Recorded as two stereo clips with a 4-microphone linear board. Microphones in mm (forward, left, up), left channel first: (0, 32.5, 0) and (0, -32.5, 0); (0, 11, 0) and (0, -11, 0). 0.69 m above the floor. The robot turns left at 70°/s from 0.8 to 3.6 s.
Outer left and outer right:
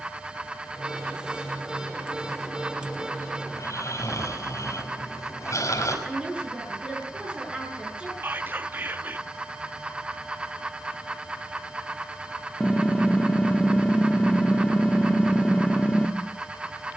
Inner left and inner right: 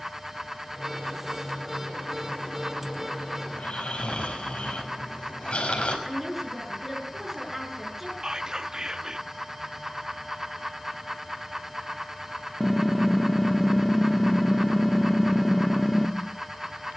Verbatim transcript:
Unusual. The portal after just I don't hear me.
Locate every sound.
3.5 s snoring: 60° left (ahead or behind), 5 m; by 6.0 s 50° left (ahead or behind), 5 m
6.0 s a woman speaking: 15° right (ahead or behind), 8 m
8.2 s whispering: 30° right (ahead or behind), 1.0 m
12.6 s typing on a keyboard: 20° left (ahead or behind), 1.2 m